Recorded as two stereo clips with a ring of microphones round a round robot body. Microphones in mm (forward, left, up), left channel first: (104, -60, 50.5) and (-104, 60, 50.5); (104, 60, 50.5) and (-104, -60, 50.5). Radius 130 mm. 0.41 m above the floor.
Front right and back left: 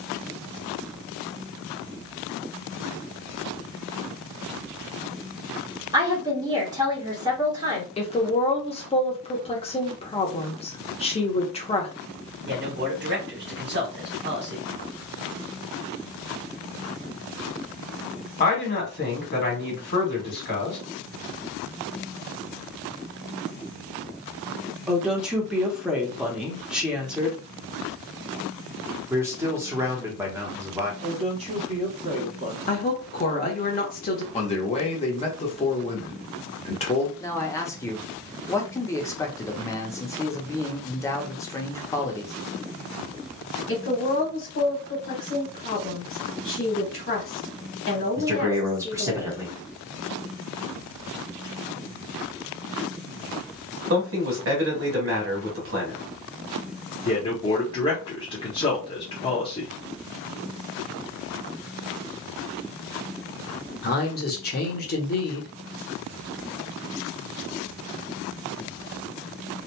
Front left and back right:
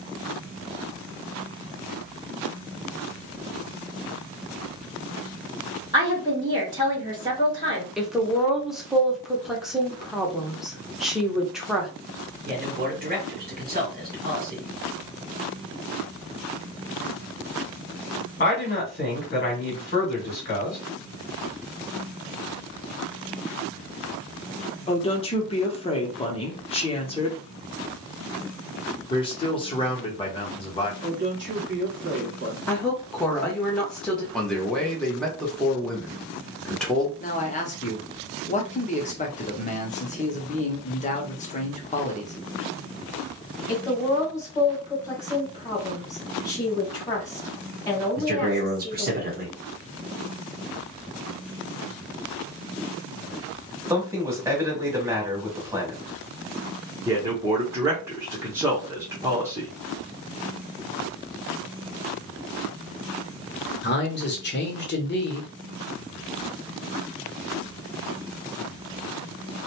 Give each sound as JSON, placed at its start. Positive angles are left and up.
{"t": 5.9, "sound": "a woman speaking", "azimuth_deg": -170, "distance_m": 1.4}
{"t": 8.0, "sound": "a woman speaking", "azimuth_deg": -65, "distance_m": 0.9}
{"t": 12.4, "sound": "a man speaking", "azimuth_deg": 170, "distance_m": 1.7}
{"t": 18.4, "sound": "a man speaking", "azimuth_deg": -5, "distance_m": 1.9}
{"t": 24.9, "sound": "a woman speaking", "azimuth_deg": 65, "distance_m": 1.0}
{"t": 29.1, "sound": "a man speaking", "azimuth_deg": 80, "distance_m": 1.1}
{"t": 31.0, "sound": "a woman speaking", "azimuth_deg": -170, "distance_m": 1.6}
{"t": 32.7, "sound": "a woman speaking", "azimuth_deg": -55, "distance_m": 1.0}
{"t": 34.3, "sound": "a man speaking", "azimuth_deg": -55, "distance_m": 1.0}
{"t": 37.2, "sound": "a man speaking", "azimuth_deg": 35, "distance_m": 0.8}
{"t": 43.7, "sound": "a woman speaking", "azimuth_deg": -45, "distance_m": 1.7}
{"t": 48.2, "sound": "a man speaking", "azimuth_deg": -140, "distance_m": 1.3}
{"t": 53.9, "sound": "a man speaking", "azimuth_deg": 135, "distance_m": 1.3}
{"t": 57.0, "sound": "a man speaking", "azimuth_deg": -80, "distance_m": 1.0}
{"t": 63.8, "sound": "a man speaking", "azimuth_deg": 5, "distance_m": 1.1}